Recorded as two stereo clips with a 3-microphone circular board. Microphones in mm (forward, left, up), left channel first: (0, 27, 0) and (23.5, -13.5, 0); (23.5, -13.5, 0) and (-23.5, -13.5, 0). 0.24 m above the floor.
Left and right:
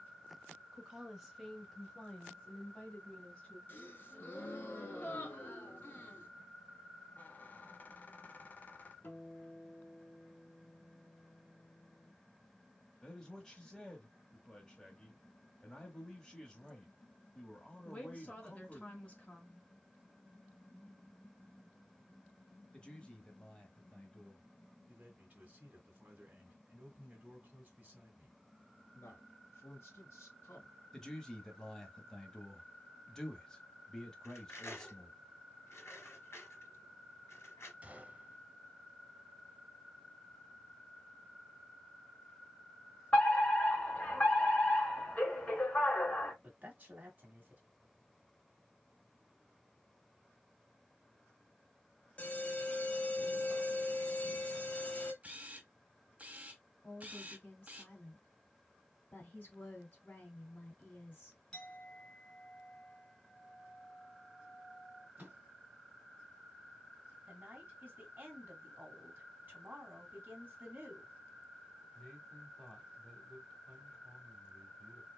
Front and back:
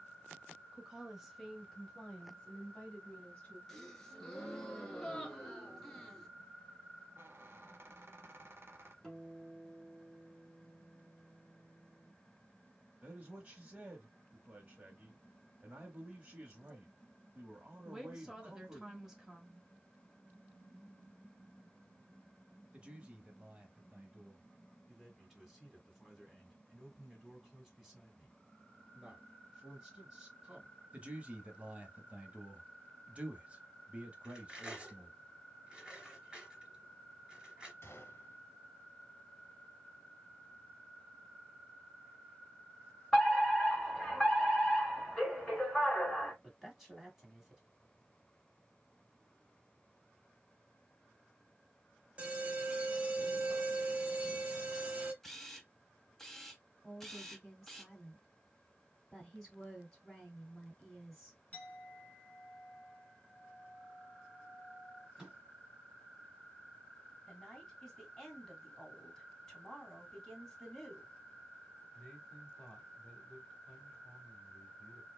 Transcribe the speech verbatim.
Cocalis feigned compliance and invited Minos to a feast. That is what she said, replied Shaggy, and I believe she is right. We were on our way to Wig saw that their time was come. A duty that lieth at thy door. He led me to a seat at the farther end, and opening a door close beside me. Now, for instance, come. The duty that lieth at thy door, do it, be it great or small. But that's Latin, is it? All was again silent, but his words rang in my ears. The night is the end of the old. Tomorrow begins the new. Nathan thought that it looked uncommonly beautiful.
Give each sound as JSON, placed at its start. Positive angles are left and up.
{"t": 0.7, "sound": "a woman speaking", "azimuth_deg": -120, "distance_m": 1.1}
{"t": 3.7, "sound": "a gasp", "azimuth_deg": 80, "distance_m": 1.0}
{"t": 7.2, "sound": "a squeak", "azimuth_deg": 165, "distance_m": 0.8}
{"t": 9.0, "sound": "a guitar", "azimuth_deg": 80, "distance_m": 1.9}
{"t": 13.0, "sound": "a man speaking", "azimuth_deg": -170, "distance_m": 1.2}
{"t": 17.9, "sound": "a woman speaking", "azimuth_deg": 115, "distance_m": 1.6}
{"t": 22.7, "sound": "a man speaking", "azimuth_deg": 155, "distance_m": 1.0}
{"t": 24.9, "sound": "a man speaking", "azimuth_deg": -95, "distance_m": 2.0}
{"t": 28.9, "sound": "a man speaking", "azimuth_deg": 105, "distance_m": 2.0}
{"t": 30.9, "sound": "a man speaking", "azimuth_deg": 180, "distance_m": 1.0}
{"t": 34.2, "sound": "cutlery clinking", "azimuth_deg": 105, "distance_m": 2.5}
{"t": 37.8, "sound": "a gunshot", "azimuth_deg": -5, "distance_m": 0.9}
{"t": 43.1, "sound": "a fire alarm", "azimuth_deg": 75, "distance_m": 2.5}
{"t": 46.4, "sound": "a man speaking", "azimuth_deg": -95, "distance_m": 1.8}
{"t": 52.2, "sound": "an alarm", "azimuth_deg": 145, "distance_m": 1.2}
{"t": 55.2, "sound": "a camera shutter", "azimuth_deg": -80, "distance_m": 0.8}
{"t": 56.8, "sound": "a woman speaking", "azimuth_deg": 85, "distance_m": 2.5}
{"t": 61.5, "sound": "a clink", "azimuth_deg": 55, "distance_m": 2.0}
{"t": 65.2, "sound": "a microwave", "azimuth_deg": -100, "distance_m": 2.0}
{"t": 67.3, "sound": "a woman speaking", "azimuth_deg": -75, "distance_m": 2.0}
{"t": 71.9, "sound": "a man speaking", "azimuth_deg": 70, "distance_m": 1.6}